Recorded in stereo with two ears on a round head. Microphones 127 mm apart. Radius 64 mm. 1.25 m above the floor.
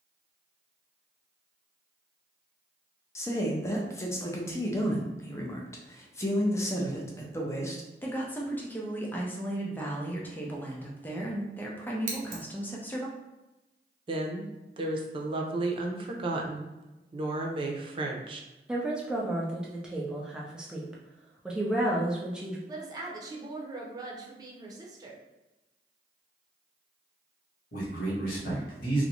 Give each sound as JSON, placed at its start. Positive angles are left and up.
{"t": 3.1, "sound": "a man speaking", "side_deg": 20, "distance_m": 0.5}
{"t": 8.0, "sound": "a woman speaking", "side_deg": 10, "distance_m": 0.5}
{"t": 12.1, "sound": "scissors", "side_deg": -55, "distance_m": 0.7}
{"t": 14.1, "sound": "a woman speaking", "side_deg": -35, "distance_m": 0.5}
{"t": 18.7, "sound": "a woman speaking", "side_deg": -5, "distance_m": 0.6}
{"t": 22.7, "sound": "a woman speaking", "side_deg": -25, "distance_m": 0.6}
{"t": 27.7, "sound": "a man speaking", "side_deg": 70, "distance_m": 1.1}